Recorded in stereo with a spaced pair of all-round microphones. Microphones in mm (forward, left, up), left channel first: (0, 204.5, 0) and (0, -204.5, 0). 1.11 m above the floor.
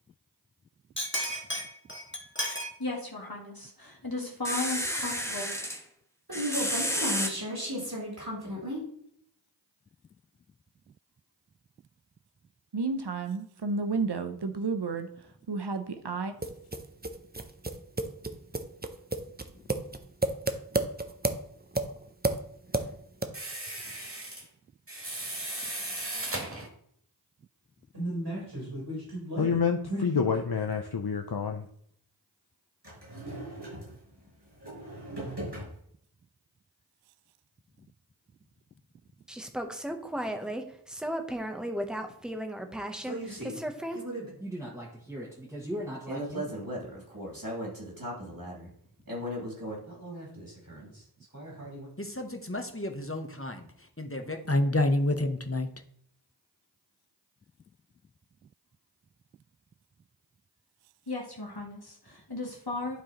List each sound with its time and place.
1.0 s a clink: 30° left (ahead or behind), 1.1 m
2.8 s a woman speaking: 60° left (ahead or behind), 1.7 m
4.5 s a squeak: 5° left (ahead or behind), 0.8 m
6.3 s a woman speaking: 65° right (ahead or behind), 3.5 m
12.7 s a woman speaking: 70° right (ahead or behind), 0.6 m
16.4 s tapping: 25° right (ahead or behind), 0.5 m
23.3 s a squeak: 30° right (ahead or behind), 1.3 m
27.9 s a man speaking: 75° right (ahead or behind), 3.5 m
29.4 s a man speaking: 65° left (ahead or behind), 0.5 m
32.8 s a drawer: 75° right (ahead or behind), 4.5 m
39.3 s a woman speaking: centre (ahead or behind), 0.8 m
43.0 s a man speaking: 55° right (ahead or behind), 3.5 m
44.4 s a man speaking: 5° right (ahead or behind), 1.4 m
46.1 s a man speaking: 55° right (ahead or behind), 3 m
49.9 s a man speaking: 50° right (ahead or behind), 4.5 m
52.0 s a man speaking: 30° left (ahead or behind), 0.8 m
54.5 s a man speaking: 35° left (ahead or behind), 0.6 m
61.1 s a woman speaking: 65° left (ahead or behind), 1.0 m